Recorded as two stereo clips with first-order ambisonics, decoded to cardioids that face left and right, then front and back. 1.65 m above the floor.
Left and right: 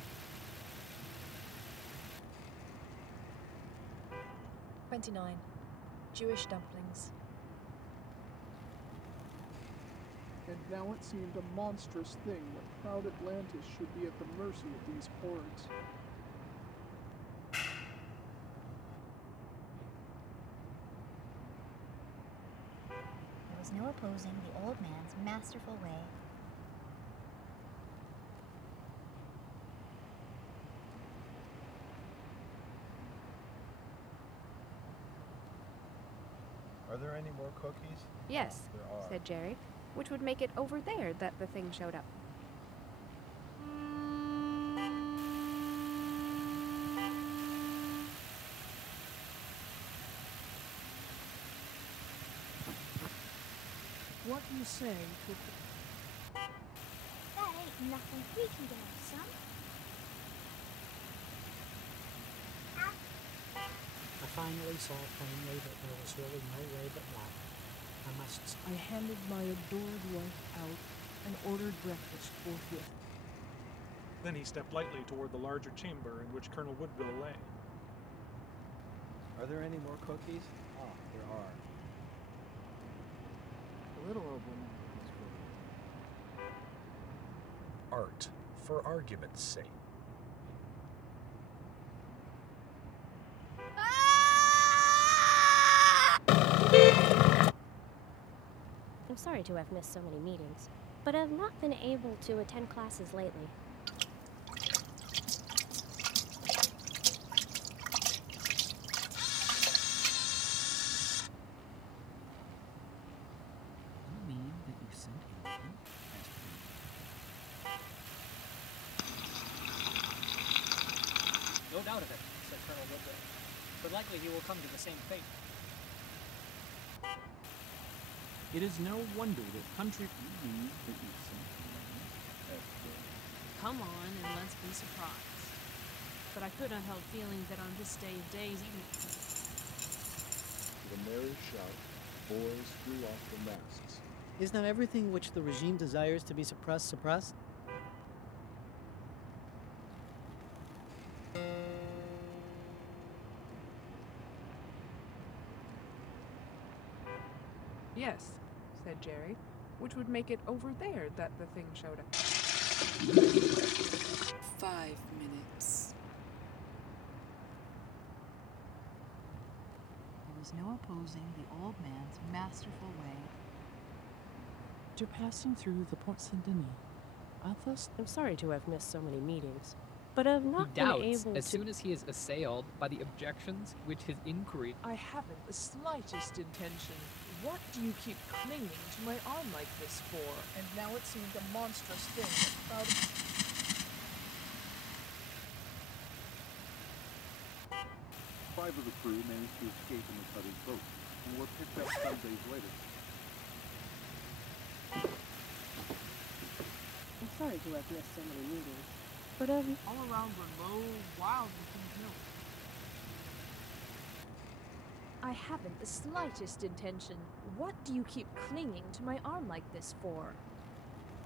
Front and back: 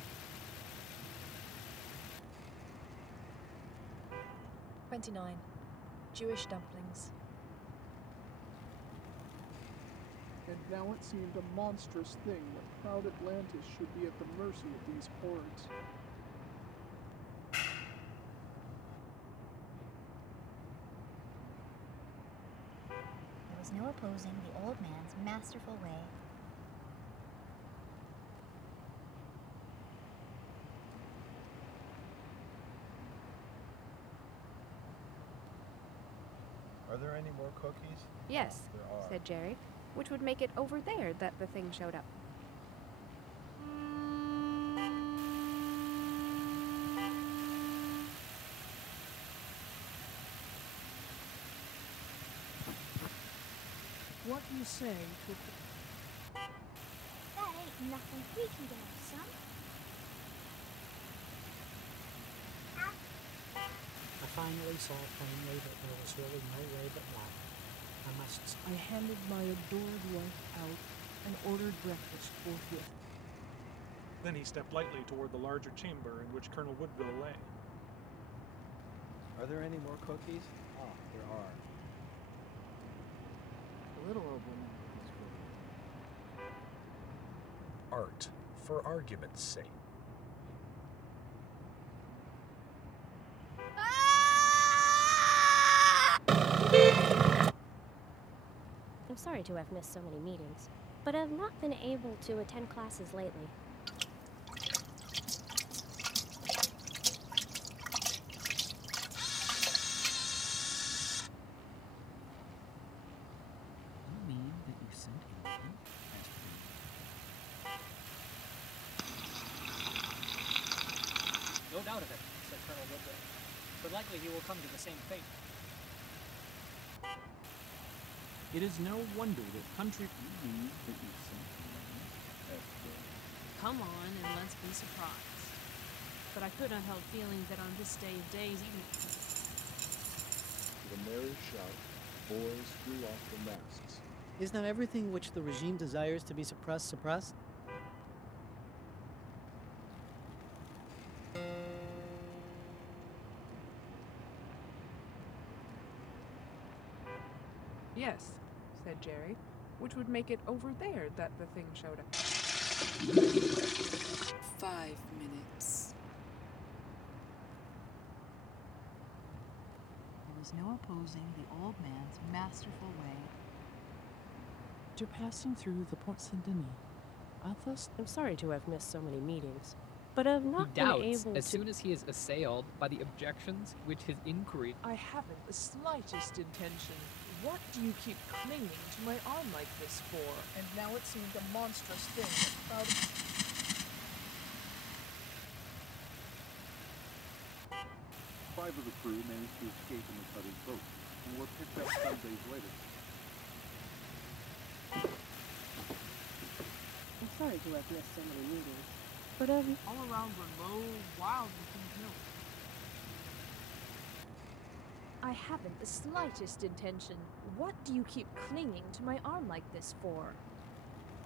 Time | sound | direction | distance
4.9 | a woman speaking | 110° right | ?
10.5 | a woman speaking | 165° right | ?
17.3 | a clap | 20° left | ?
23.5 | a woman speaking | 135° right | ?
36.9 | a man speaking | straight behind | ?
38.3 | a woman speaking | 150° right | ?
43.6 | a violin | 150° right | ?
52.6 | writing | 25° right | ?
54.2 | a woman speaking | 45° right | ?
57.4 | a woman speaking | 110° left | ?
62.8 | a child speaking | 70° left | ?
64.2 | a man speaking | 160° right | ?
68.7 | a woman speaking | 165° left | ?
74.2 | a man speaking | 160° left | ?
79.4 | a man speaking | 40° right | ?
84.0 | a woman speaking | 170° right | ?
87.9 | a man speaking | 55° right | ?
93.8 | a shout | 125° right | ?
96.3 | a car horn | 115° left | ?
99.1 | a woman speaking | 100° right | ?
103.9 | a splash | 95° right | ?
109.1 | a camera shutter | 75° left | ?
114.0 | a man speaking | 15° right | ?
119.0 | frying | 95° left | ?
121.7 | a man speaking | 90° left | ?
128.5 | a man speaking | 140° right | ?
130.2 | a man speaking | 45° right | ?
133.6 | a woman speaking | 15° left | ?
138.9 | a dropped coin | 175° left | ?
140.8 | a man speaking | 60° left | ?
144.4 | a man speaking | 100° left | ?
151.3 | a guitar | 90° left | ?
157.9 | a woman speaking | 40° left | ?
162.1 | a toilet flushing | 80° left | ?
164.4 | a woman speaking | 70° right | ?
170.3 | a woman speaking | 25° right | ?
175.0 | a woman speaking | 80° right | ?
178.0 | a woman speaking | 55° left | ?
180.6 | a man speaking | 20° left | ?
184.8 | a woman speaking | 175° right | ?
190.6 | a woman speaking | 30° right | ?
191.9 | a bird | 55° left | ?
198.6 | a man speaking | 110° left | ?
201.7 | a zipper | straight ahead | ?
204.9 | footsteps | 150° right | ?
207.2 | a woman speaking | straight behind | ?
209.9 | a woman speaking | 65° right | ?
215.2 | a woman speaking | 165° right | ?